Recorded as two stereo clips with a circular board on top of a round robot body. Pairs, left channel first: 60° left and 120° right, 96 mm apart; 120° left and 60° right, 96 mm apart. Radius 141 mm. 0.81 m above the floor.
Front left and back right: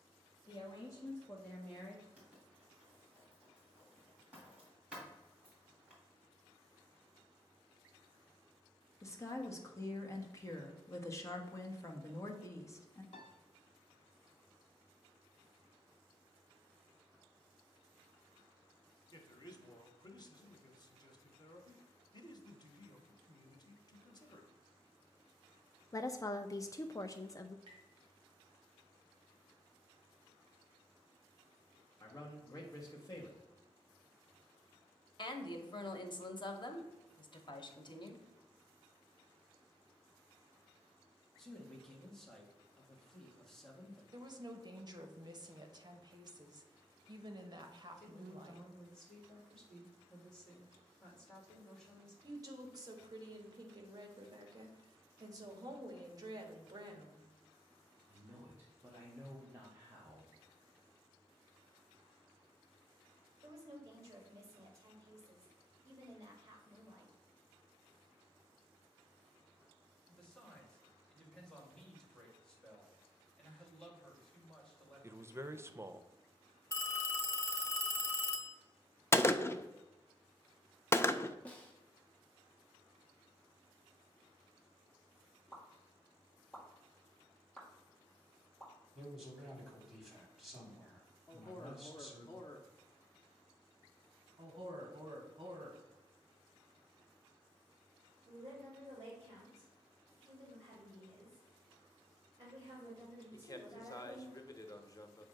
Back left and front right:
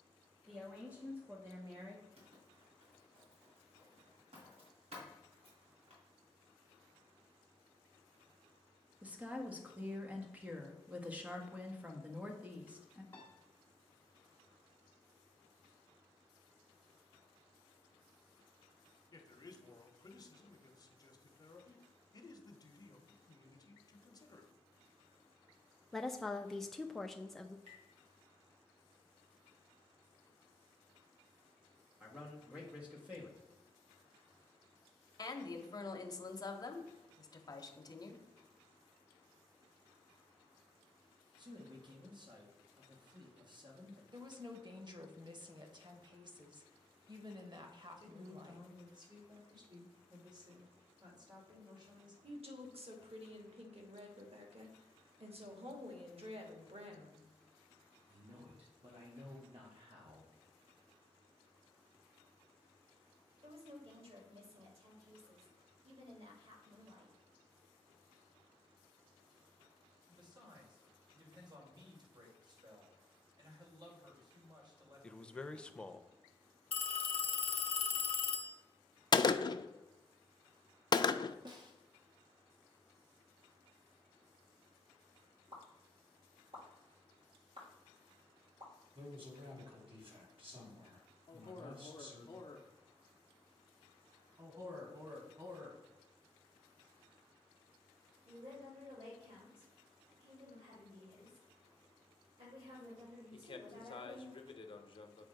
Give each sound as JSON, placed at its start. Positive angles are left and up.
{"t": 0.5, "sound": "a woman speaking", "azimuth_deg": 30, "distance_m": 1.3}
{"t": 2.2, "sound": "writing", "azimuth_deg": -40, "distance_m": 2.0}
{"t": 9.0, "sound": "a woman speaking", "azimuth_deg": 10, "distance_m": 1.3}
{"t": 13.1, "sound": "a piano", "azimuth_deg": 50, "distance_m": 0.9}
{"t": 19.1, "sound": "a man speaking", "azimuth_deg": 85, "distance_m": 1.1}
{"t": 25.9, "sound": "a woman speaking", "azimuth_deg": 35, "distance_m": 0.6}
{"t": 27.7, "sound": "tapping", "azimuth_deg": -80, "distance_m": 1.6}
{"t": 32.0, "sound": "a man speaking", "azimuth_deg": 15, "distance_m": 1.3}
{"t": 35.2, "sound": "a woman speaking", "azimuth_deg": 80, "distance_m": 1.1}
{"t": 41.4, "sound": "a man speaking", "azimuth_deg": -25, "distance_m": 1.5}
{"t": 44.1, "sound": "a woman speaking", "azimuth_deg": -85, "distance_m": 1.1}
{"t": 48.0, "sound": "a woman speaking", "azimuth_deg": -25, "distance_m": 2.0}
{"t": 52.2, "sound": "a woman speaking", "azimuth_deg": -70, "distance_m": 1.3}
{"t": 58.1, "sound": "a man speaking", "azimuth_deg": -55, "distance_m": 1.3}
{"t": 63.4, "sound": "a woman speaking", "azimuth_deg": -65, "distance_m": 2.0}
{"t": 70.1, "sound": "a man speaking", "azimuth_deg": -20, "distance_m": 2.0}
{"t": 75.0, "sound": "a man speaking", "azimuth_deg": -165, "distance_m": 0.6}
{"t": 76.7, "sound": "a phone ringing", "azimuth_deg": 120, "distance_m": 0.7}
{"t": 79.1, "sound": "a gunshot", "azimuth_deg": 115, "distance_m": 0.5}
{"t": 81.5, "sound": "a snare drum", "azimuth_deg": -15, "distance_m": 0.7}
{"t": 85.5, "sound": "a pop", "azimuth_deg": -20, "distance_m": 1.7}
{"t": 88.9, "sound": "a man speaking", "azimuth_deg": -35, "distance_m": 3.0}
{"t": 91.3, "sound": "a man speaking", "azimuth_deg": 100, "distance_m": 0.8}
{"t": 94.4, "sound": "a man speaking", "azimuth_deg": -90, "distance_m": 1.3}
{"t": 98.2, "sound": "a woman speaking", "azimuth_deg": -65, "distance_m": 2.5}
{"t": 103.3, "sound": "a man speaking", "azimuth_deg": 110, "distance_m": 0.9}